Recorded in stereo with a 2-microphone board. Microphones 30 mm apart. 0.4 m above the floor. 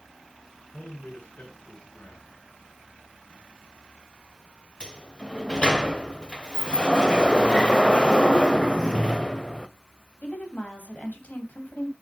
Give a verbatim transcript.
Home made of Petcoat grass. Even if Miles had entertained comforting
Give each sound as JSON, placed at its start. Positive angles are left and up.
{"t": 0.7, "sound": "a man speaking", "side_deg": 70, "distance_m": 4.0}
{"t": 4.8, "sound": "a sliding door", "side_deg": 30, "distance_m": 0.6}
{"t": 10.2, "sound": "a woman speaking", "side_deg": 50, "distance_m": 2.5}